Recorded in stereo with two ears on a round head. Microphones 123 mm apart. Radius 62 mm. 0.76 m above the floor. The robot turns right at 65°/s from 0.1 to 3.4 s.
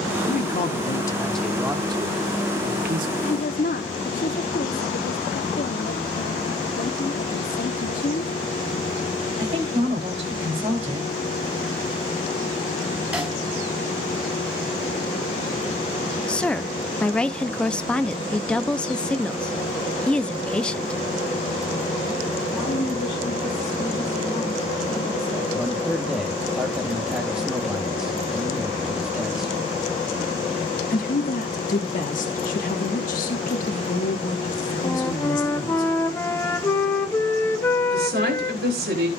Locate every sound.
0.3 s a man speaking: 105° left, 1.4 m; by 3.1 s 70° right, 1.4 m
3.2 s a woman speaking: 65° left (ahead or behind), 1.1 m; by 8.3 s 70° left (ahead or behind), 1.1 m
9.4 s a woman speaking: 45° right (ahead or behind), 4.5 m
13.1 s a snare drum: 10° right (ahead or behind), 5 m
16.3 s a woman speaking: 5° left (ahead or behind), 0.6 m
22.5 s a woman speaking: 20° left (ahead or behind), 6.5 m
25.5 s a man speaking: 5° right (ahead or behind), 1.3 m
30.9 s a woman speaking: 60° left (ahead or behind), 1.4 m
34.8 s a flute: 15° left (ahead or behind), 1.1 m
37.9 s a woman speaking: 80° right, 3 m